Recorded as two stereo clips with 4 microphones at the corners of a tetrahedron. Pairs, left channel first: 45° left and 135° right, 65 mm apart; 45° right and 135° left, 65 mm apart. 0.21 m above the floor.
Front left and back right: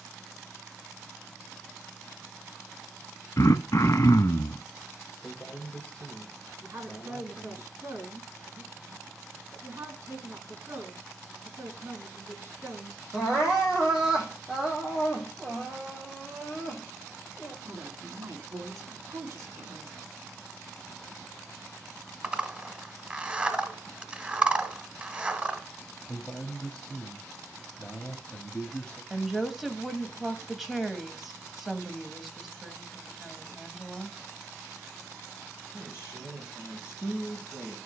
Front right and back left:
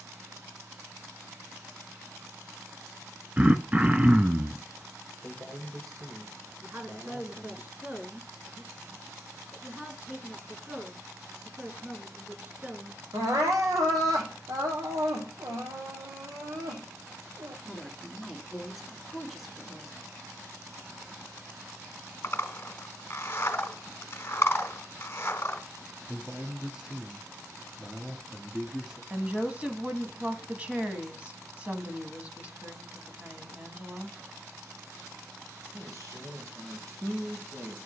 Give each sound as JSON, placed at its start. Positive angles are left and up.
{"t": 3.4, "sound": "throat clearing", "azimuth_deg": 75, "distance_m": 0.6}
{"t": 5.2, "sound": "a man speaking", "azimuth_deg": 115, "distance_m": 3.0}
{"t": 6.6, "sound": "a woman speaking", "azimuth_deg": -170, "distance_m": 2.5}
{"t": 13.1, "sound": "crying", "azimuth_deg": 145, "distance_m": 2.0}
{"t": 17.6, "sound": "a woman speaking", "azimuth_deg": -135, "distance_m": 2.5}
{"t": 22.2, "sound": "a zipper", "azimuth_deg": -70, "distance_m": 0.9}
{"t": 26.1, "sound": "a man speaking", "azimuth_deg": 75, "distance_m": 1.1}
{"t": 29.1, "sound": "a woman speaking", "azimuth_deg": 145, "distance_m": 1.0}
{"t": 35.7, "sound": "a man speaking", "azimuth_deg": 160, "distance_m": 3.0}